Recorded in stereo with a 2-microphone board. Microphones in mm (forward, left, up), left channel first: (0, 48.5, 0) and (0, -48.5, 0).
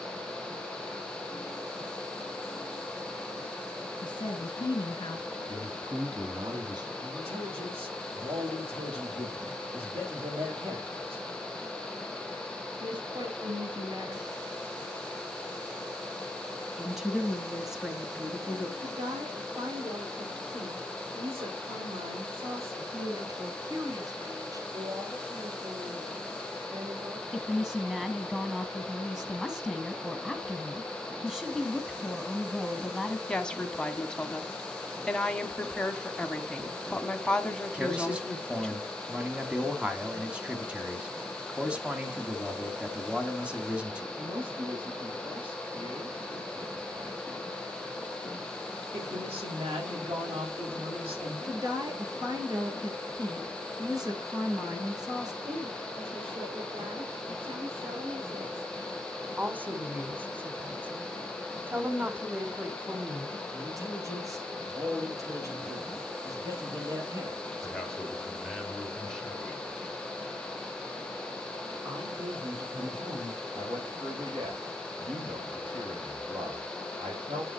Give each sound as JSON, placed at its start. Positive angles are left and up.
{"t": 4.0, "sound": "a woman speaking", "side_deg": 45, "distance_m": 3.0}
{"t": 5.5, "sound": "a man speaking", "side_deg": -45, "distance_m": 1.9}
{"t": 7.0, "sound": "a man speaking", "side_deg": -80, "distance_m": 7.5}
{"t": 12.8, "sound": "a woman speaking", "side_deg": -50, "distance_m": 3.5}
{"t": 16.8, "sound": "a woman speaking", "side_deg": -5, "distance_m": 1.8}
{"t": 18.8, "sound": "a woman speaking", "side_deg": -75, "distance_m": 6.0}
{"t": 22.9, "sound": "a woman speaking", "side_deg": -40, "distance_m": 1.2}
{"t": 24.7, "sound": "a woman speaking", "side_deg": -75, "distance_m": 7.0}
{"t": 27.3, "sound": "a woman speaking", "side_deg": -5, "distance_m": 1.2}
{"t": 33.3, "sound": "a woman speaking", "side_deg": 10, "distance_m": 1.1}
{"t": 37.7, "sound": "a man speaking", "side_deg": -10, "distance_m": 1.6}
{"t": 44.1, "sound": "a man speaking", "side_deg": -65, "distance_m": 4.5}
{"t": 48.9, "sound": "a woman speaking", "side_deg": -80, "distance_m": 9.5}
{"t": 51.4, "sound": "a woman speaking", "side_deg": -40, "distance_m": 3.5}
{"t": 55.4, "sound": "a woman speaking", "side_deg": -75, "distance_m": 6.5}
{"t": 59.4, "sound": "a woman speaking", "side_deg": -20, "distance_m": 1.1}
{"t": 63.5, "sound": "a man speaking", "side_deg": -35, "distance_m": 5.0}
{"t": 67.6, "sound": "a man speaking", "side_deg": 5, "distance_m": 3.5}
{"t": 71.8, "sound": "a woman speaking", "side_deg": -65, "distance_m": 4.0}
{"t": 73.5, "sound": "a man speaking", "side_deg": -65, "distance_m": 6.5}